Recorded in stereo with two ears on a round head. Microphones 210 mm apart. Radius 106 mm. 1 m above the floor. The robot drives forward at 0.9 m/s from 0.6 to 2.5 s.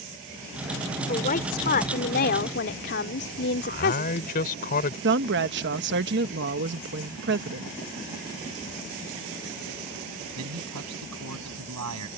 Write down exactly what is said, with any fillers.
The white spot in the mail, when it comes, means a president. I just caught it. John Bradshaw, Sergeant-at-Law, was appointed president. Then he touched the cords of his lyre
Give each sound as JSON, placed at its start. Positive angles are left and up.
{"t": 1.1, "sound": "a woman speaking", "side_deg": 35}
{"t": 3.6, "sound": "a man speaking", "side_deg": 40}
{"t": 5.0, "sound": "a woman speaking", "side_deg": -50}
{"t": 10.4, "sound": "a man speaking", "side_deg": -70}